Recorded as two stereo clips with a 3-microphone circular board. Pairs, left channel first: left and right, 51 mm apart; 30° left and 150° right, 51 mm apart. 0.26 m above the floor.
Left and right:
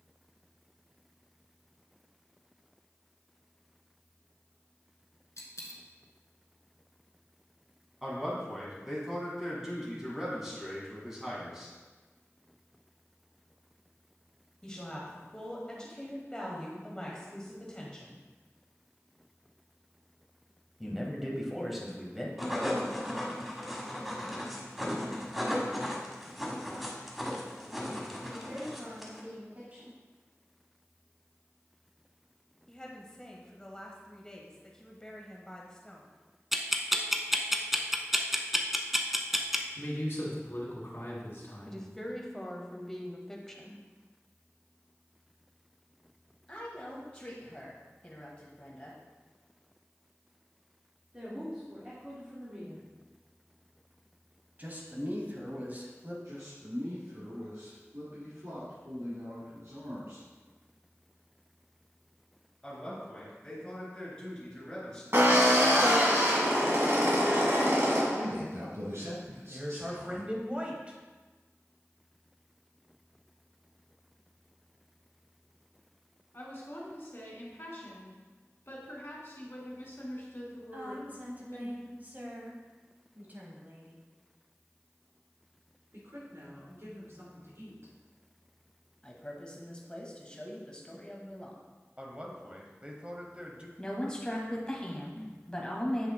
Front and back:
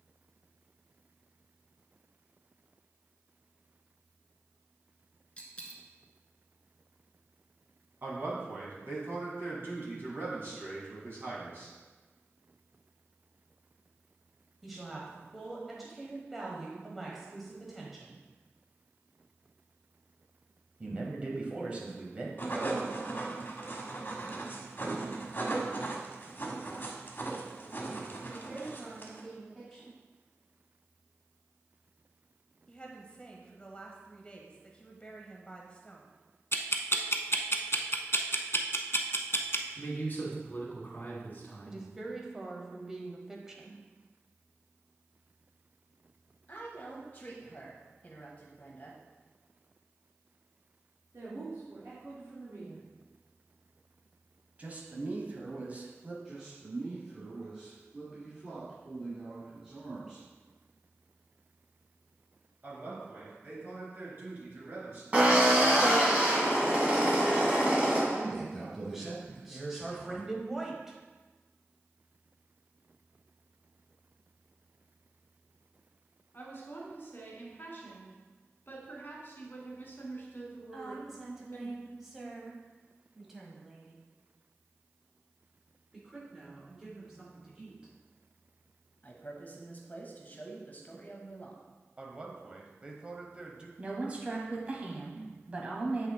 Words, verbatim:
On one point, they thought it their duty to remonstrate with His Highness. You shall have the full educated value of my exclusive attention. You never did before since we've met. He had been saying for the last three days that he would bury him by the stone. He made use of the political cry of his time. It is very far from being a fiction. I don't treat her, interrupted Brenda. Their whoops were echoed from the rear. Just beneath her was Flip. Just beneath her was Flippity Flop holding out his arms. On one point, they thought it their duty to remonstrate. Now, the other sentence. There's our friend in white. I was going to say impassioned, but perhaps you would have misunderstood the word. Um, Centilane, sir, returned the lady. Be quick now and give them something to eat. I purpose in this place to show you the story of Mulan. On one point, they thought it their duty. No one struck with the hand, but all men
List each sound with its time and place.
5.4 s a dropped coin: 95° left, 1.0 m
8.0 s a man speaking: 170° right, 2.5 m
14.6 s a woman speaking: 130° left, 1.3 m
20.8 s a man speaking: 170° right, 1.2 m
22.4 s writing: straight ahead, 1.3 m
28.2 s a woman speaking: 70° right, 1.5 m
32.7 s a woman speaking: 40° left, 1.0 m
36.5 s ticking: straight ahead, 0.6 m
39.8 s a man speaking: 75° left, 1.9 m
41.6 s a woman speaking: 155° left, 0.9 m
46.5 s a woman speaking: 45° left, 1.0 m
51.1 s a woman speaking: 150° right, 3.5 m
54.6 s a man speaking: 110° right, 1.3 m
56.2 s a man speaking: 75° right, 2.5 m
62.6 s a man speaking: 165° left, 3 m
65.1 s a drill: 90° right, 1.9 m
68.1 s a man speaking: 70° right, 3 m
69.5 s a man speaking: 85° right, 1.1 m
76.3 s a woman speaking: 65° left, 2 m
80.7 s a woman speaking: 75° right, 1.6 m
85.9 s a woman speaking: 80° right, 3 m
89.0 s a man speaking: 35° left, 1.2 m
92.0 s a man speaking: 115° right, 0.9 m
93.8 s a woman speaking: 160° left, 1.3 m